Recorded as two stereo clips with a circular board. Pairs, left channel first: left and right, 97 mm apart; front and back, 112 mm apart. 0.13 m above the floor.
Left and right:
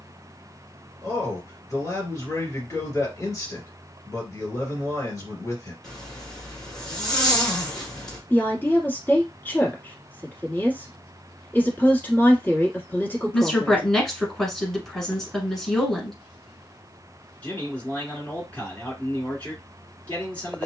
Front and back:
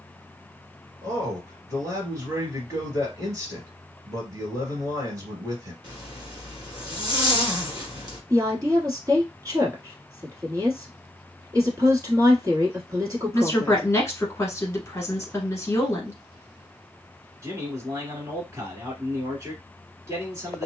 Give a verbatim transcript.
Oh, the lad was ready to go that instant, but the eleven lions went with him. The idea of a state church, said Phineas, is opposed to my theory of political progress. Mister Brett next requested the presence of Miss Yoland. Jimmy was lying on an old cot out in the orchard, getting some of the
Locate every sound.
1.0 s a man speaking: 140° left, 2.0 m
5.8 s a zipper: 170° left, 1.7 m
8.3 s a woman speaking: 150° left, 1.3 m
13.3 s a woman speaking: 10° left, 1.1 m
17.4 s a man speaking: 155° left, 1.7 m